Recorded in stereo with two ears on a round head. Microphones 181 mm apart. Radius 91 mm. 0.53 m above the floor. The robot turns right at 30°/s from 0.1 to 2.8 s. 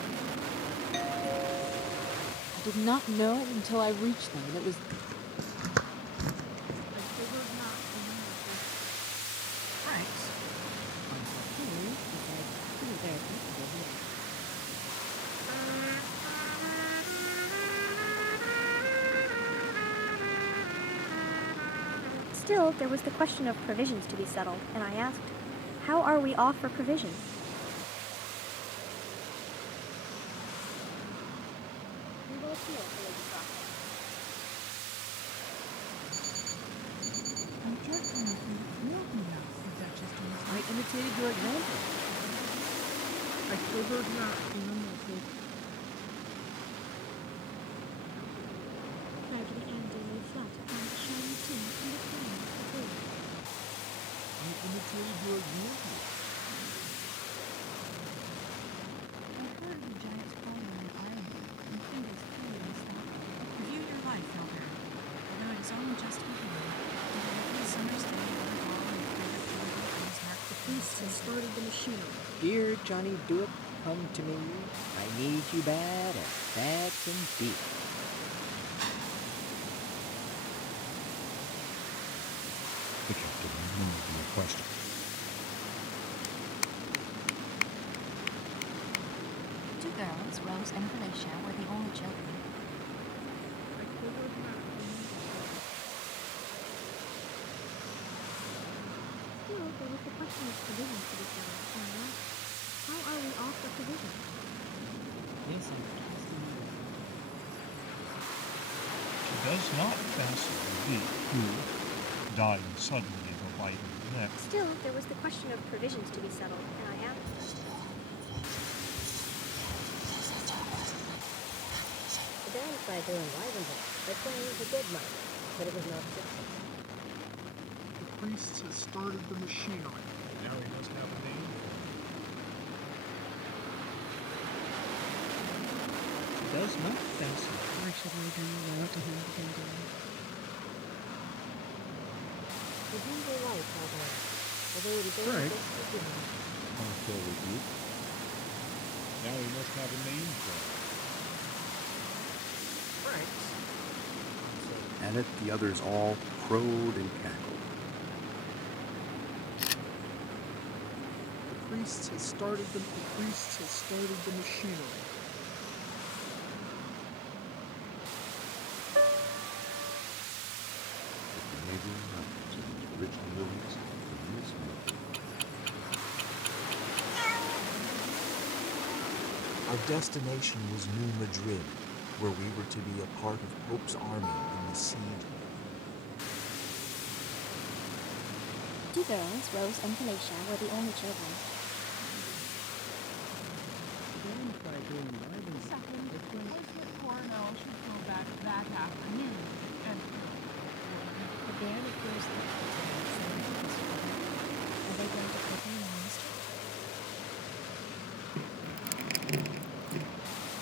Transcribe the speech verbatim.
I did not know until I reached them that it was... Still, there was the question of provisions to be settled, and I asked, how are we off for provisions? I imitated your example. Started the machinery. Dear Johnny Do It, come to me. I need you bad as bad can be. The captain ignored your question. Two girls, Rose and Felicia, were the only children. There was the question of provisions to be settled, and I asked, how are we off for provisions? Mason, she does not fasten the gate who, dying suddenly of a bite of the neck. Still, there was the question of provisions to be settled, and I asked. The downside to enliven it, their plan was a good one, but it was not successful. Priests had started the machinery. Now he must have a name. She does not fasten. Why should I do well to him to condemn? The evil life, however, although it is only just beginning. I'll fill with you. Now he must have a name for it. Franks. At it, the others all crowed and cackled. The priests had started the, the priests had started the machinery. The neighboring mountains of these rich lilies in this mountain. Our destination was New Madrid, where we were to be a part of Pope's army in the siege. Two girls, Rose and Felicia, were the only children. Second, Elizabeth Coronel should go back that afternoon, and the band appears that are they going to put me on the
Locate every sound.
0.9 s a doorbell: straight behind; by 2.4 s 135° right
2.5 s a woman speaking: 25° left (ahead or behind); by 4.8 s 20° left (ahead or behind)
4.9 s footsteps: 50° right (ahead or behind); by 6.8 s 45° right (ahead or behind)
6.9 s a woman speaking: 65° right (ahead or behind)
9.8 s a man speaking: 75° right (ahead or behind)
11.6 s a woman speaking: 45° right (ahead or behind)
15.5 s a trumpet: 70° right (ahead or behind)
22.3 s a woman speaking: 10° right (ahead or behind)
32.3 s a woman speaking: 20° left (ahead or behind)
36.1 s an alarm clock: 70° right (ahead or behind)
37.6 s a woman speaking: 60° right (ahead or behind)
40.5 s a man speaking: 5° right (ahead or behind)
43.5 s a woman speaking: 15° left (ahead or behind)
49.3 s a woman speaking: 30° right (ahead or behind)
54.4 s a man speaking: 70° right (ahead or behind)
59.4 s a woman speaking: 55° right (ahead or behind)
63.6 s a woman speaking: 65° right (ahead or behind)
70.5 s a woman speaking: 30° right (ahead or behind)
72.4 s a man speaking: 30° left (ahead or behind)
78.8 s a whoosh: 65° right (ahead or behind)
83.1 s a man speaking: 55° left (ahead or behind)
86.2 s a clap: 50° left (ahead or behind)
89.8 s a woman speaking: 5° left (ahead or behind)
93.8 s a woman speaking: 65° right (ahead or behind)
99.3 s a woman speaking: 25° left (ahead or behind)
105.5 s a man speaking: 65° right (ahead or behind)
109.2 s a man speaking: 30° left (ahead or behind)
114.4 s a woman speaking: 45° left (ahead or behind)
117.3 s whispering: 20° right (ahead or behind)
122.5 s a woman speaking: 10° left (ahead or behind)
128.0 s a woman speaking: 5° right (ahead or behind)
130.4 s a man speaking: 65° right (ahead or behind)
136.4 s a man speaking: 35° left (ahead or behind)
137.8 s a woman speaking: 50° right (ahead or behind)
142.9 s a woman speaking: 30° left (ahead or behind)
145.2 s a man speaking: 10° left (ahead or behind)
149.2 s a man speaking: 5° right (ahead or behind)
153.0 s a man speaking: 60° left (ahead or behind)
155.0 s a man speaking: 15° right (ahead or behind)
159.6 s a camera shutter: 80° left
161.5 s a woman speaking: centre (ahead or behind)
163.0 s a woman speaking: 55° right (ahead or behind)
168.9 s a piano: 75° right (ahead or behind)
171.4 s a man speaking: 20° right (ahead or behind)
174.9 s ticking: 70° right (ahead or behind)
177.1 s a cat meowing: centre (ahead or behind)
179.7 s a man speaking: 15° left (ahead or behind)
184.2 s a guitar: 25° left (ahead or behind)
188.9 s a woman speaking: 25° left (ahead or behind)
194.1 s a woman speaking: 40° left (ahead or behind)
195.5 s a woman speaking: 75° left (ahead or behind)
201.5 s a woman speaking: 40° left (ahead or behind)
208.4 s dripping: 50° right (ahead or behind)